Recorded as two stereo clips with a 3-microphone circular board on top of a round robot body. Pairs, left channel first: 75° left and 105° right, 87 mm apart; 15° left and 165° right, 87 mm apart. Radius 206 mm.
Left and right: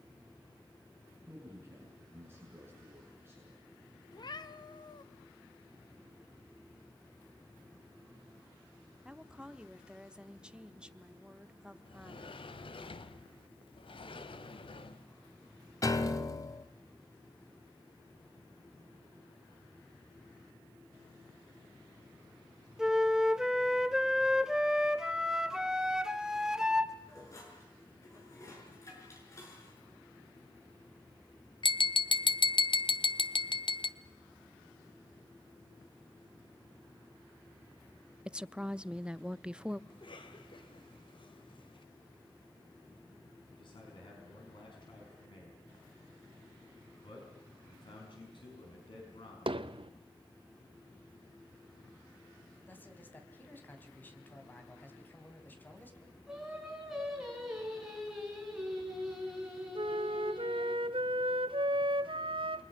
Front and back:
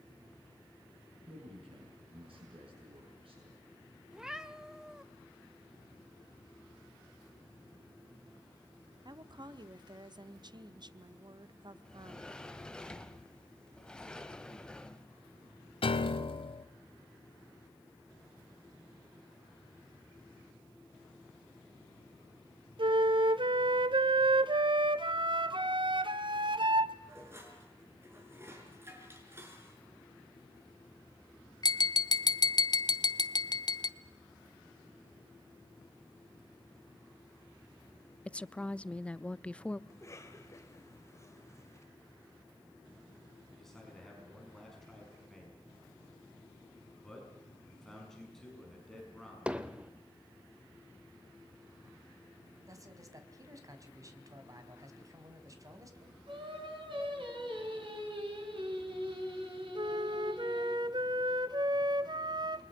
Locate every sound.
1.3 s a man speaking: 170° right, 6.5 m
4.1 s a cat meowing: 110° left, 1.1 m
9.1 s a woman speaking: straight behind, 1.3 m
11.8 s a sliding door: 95° left, 1.2 m
15.8 s a piano: 25° left, 1.4 m
22.8 s a flute: 170° left, 1.2 m
27.1 s dishes clattering: 135° left, 5.5 m
31.6 s tapping: 55° left, 1.1 m
38.2 s a woman speaking: 40° right, 0.8 m
39.9 s a cough: 70° left, 3.5 m
43.5 s a man speaking: 100° left, 5.5 m
49.5 s hammering: 90° right, 0.9 m
52.7 s a man speaking: 145° left, 3.5 m
56.3 s singing: 170° left, 6 m
59.8 s a flute: 125° right, 1.0 m